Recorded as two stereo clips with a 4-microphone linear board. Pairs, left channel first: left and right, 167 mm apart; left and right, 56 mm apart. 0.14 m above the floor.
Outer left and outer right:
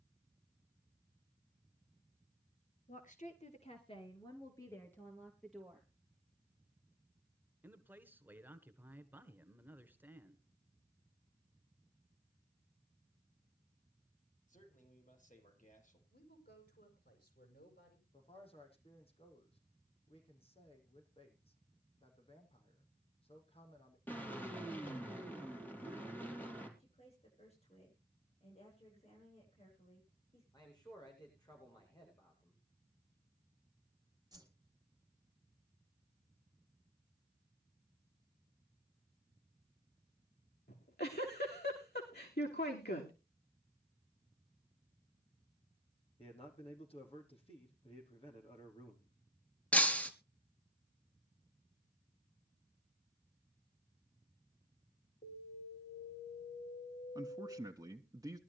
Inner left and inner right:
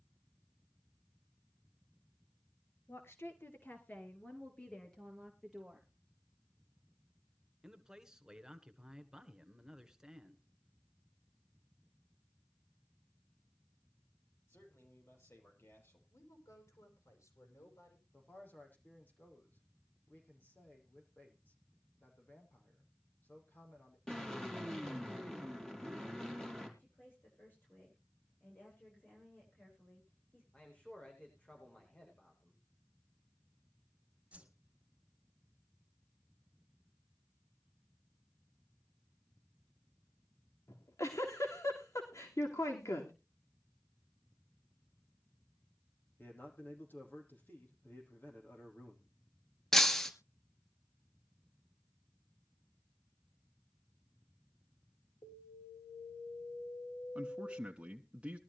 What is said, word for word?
Walk straight through the cafe, and one will be there to unlock the door. In the place late occupied by him, another stands. Certainly, we must save our guests. We will go to a place where nobody... So far as our experience goes, we can say with Bates that the vampire, so common on the... He placed the first twig, and after examining it carefully, he... I am sure I did trouble my head about them. You're quite good. He had not been able to avert defeat, but he had prevented utter ruin. Unfortunately, these...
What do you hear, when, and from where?
2.9 s a woman speaking: 55° left (ahead or behind), 2 m; by 5.9 s centre (ahead or behind), 3 m
7.6 s a man speaking: 10° right (ahead or behind), 1.4 m
14.5 s a man speaking: 50° left (ahead or behind), 5.5 m
16.1 s a woman speaking: 75° left (ahead or behind), 6 m
18.1 s a man speaking: 35° left (ahead or behind), 5.5 m
24.1 s a drill: 10° left (ahead or behind), 3.5 m
26.8 s a woman speaking: 40° left (ahead or behind), 8.5 m
30.5 s a man speaking: 25° left (ahead or behind), 7 m
34.3 s a whoosh: 25° right (ahead or behind), 3 m
40.7 s a giggle: 80° left, 3.5 m
46.2 s a man speaking: 35° left (ahead or behind), 4.5 m
49.7 s breaking glass: 10° left (ahead or behind), 1.5 m
55.2 s an alarm: 75° left (ahead or behind), 6.5 m
57.1 s a man speaking: 25° right (ahead or behind), 1.2 m